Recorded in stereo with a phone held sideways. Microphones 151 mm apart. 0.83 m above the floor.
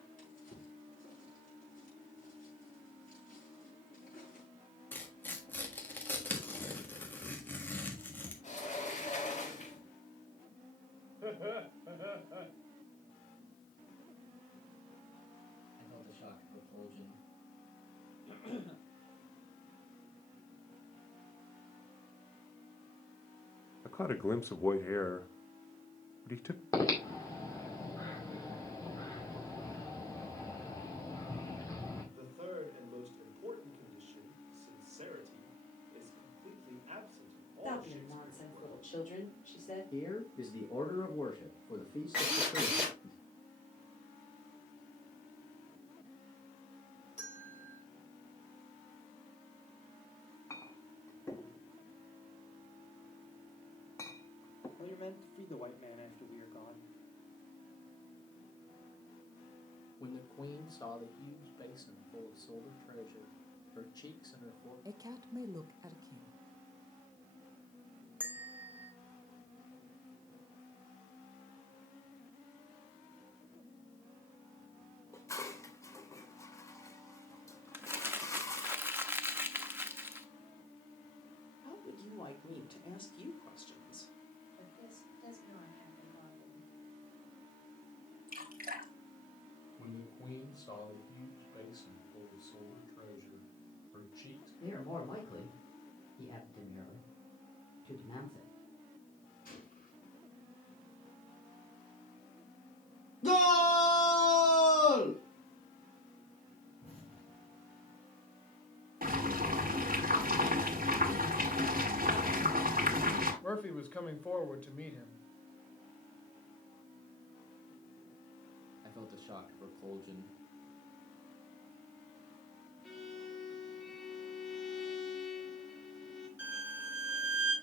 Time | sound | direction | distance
0.2 | a drawer | 60° left (ahead or behind) | 5.5 m
4.9 | tearing paper | 15° left (ahead or behind) | 1.4 m
8.4 | a sliding door | 50° left (ahead or behind) | 1.7 m
11.2 | laughter | 25° right (ahead or behind) | 1.2 m
15.8 | a man speaking | 70° left (ahead or behind) | 5.5 m
18.3 | a cough | 40° left (ahead or behind) | 1.3 m
23.9 | a man speaking | 20° left (ahead or behind) | 0.6 m
26.7 | breathing | 20° left (ahead or behind) | 2 m
32.1 | a man speaking | 45° right (ahead or behind) | 2 m
37.6 | a woman speaking | 55° left (ahead or behind) | 2.5 m
39.9 | a man speaking | 30° left (ahead or behind) | 1.2 m
42.1 | a drill | 10° right (ahead or behind) | 3.5 m
47.2 | a bell | 50° left (ahead or behind) | 5 m
50.5 | a clink | 20° left (ahead or behind) | 0.9 m
54.8 | a man speaking | 45° left (ahead or behind) | 1.3 m
60.0 | a man speaking | 25° left (ahead or behind) | 1.4 m
64.8 | a woman speaking | 25° right (ahead or behind) | 0.6 m
68.2 | a bell | 10° right (ahead or behind) | 0.7 m
75.1 | dishes clattering | 20° left (ahead or behind) | 0.8 m
77.7 | crumpling | 15° right (ahead or behind) | 0.7 m
81.6 | a woman speaking | 35° left (ahead or behind) | 1.8 m
84.6 | a woman speaking | 60° left (ahead or behind) | 5.5 m
88.3 | dripping | 80° right | 1.5 m
89.8 | a man speaking | 25° left (ahead or behind) | 4 m
94.6 | a man speaking | 30° left (ahead or behind) | 2.5 m
99.5 | a gunshot | 70° left (ahead or behind) | 5 m
103.2 | a shout | 50° left (ahead or behind) | 1.5 m
106.8 | an explosion | 40° left (ahead or behind) | 4 m
109.0 | boiling | 75° right (ahead or behind) | 1.7 m
113.4 | a man speaking | 10° left (ahead or behind) | 1.3 m
118.8 | a man speaking | 25° right (ahead or behind) | 1.0 m
122.8 | a violin | centre (ahead or behind) | 1.4 m
126.4 | a violin | 10° right (ahead or behind) | 3.5 m